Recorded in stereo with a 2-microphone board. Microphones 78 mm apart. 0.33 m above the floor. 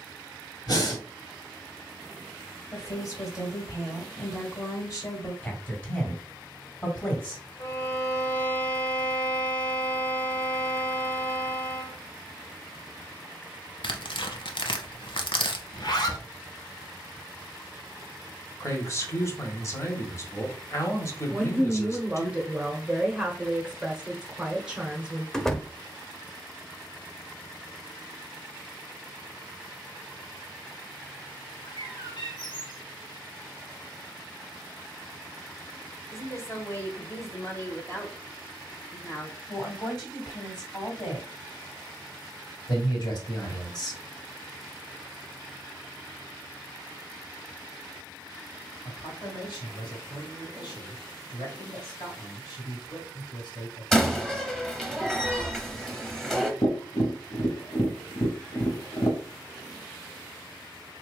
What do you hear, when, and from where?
0.7 s breathing: 50° left (ahead or behind), 1.3 m
2.7 s a woman speaking: 40° left (ahead or behind), 1.7 m
5.4 s a man speaking: 20° left (ahead or behind), 2 m
7.6 s a violin: 25° left (ahead or behind), 0.7 m
13.8 s tearing paper: 75° left (ahead or behind), 0.7 m
15.7 s a zipper: 55° left (ahead or behind), 0.9 m
18.6 s a man speaking: 35° left (ahead or behind), 1.1 m
21.3 s a woman speaking: 10° right (ahead or behind), 0.9 m
25.3 s a door slam: 5° left (ahead or behind), 0.5 m
31.6 s a bird: 60° left (ahead or behind), 1.0 m
36.1 s a woman speaking: 30° left (ahead or behind), 1.0 m
39.5 s a woman speaking: 50° left (ahead or behind), 2 m
42.7 s a man speaking: 55° left (ahead or behind), 1.9 m
48.8 s a man speaking: 55° left (ahead or behind), 1.8 m
53.9 s a door slam: 5° left (ahead or behind), 1.1 m
56.6 s tapping: 50° left (ahead or behind), 0.9 m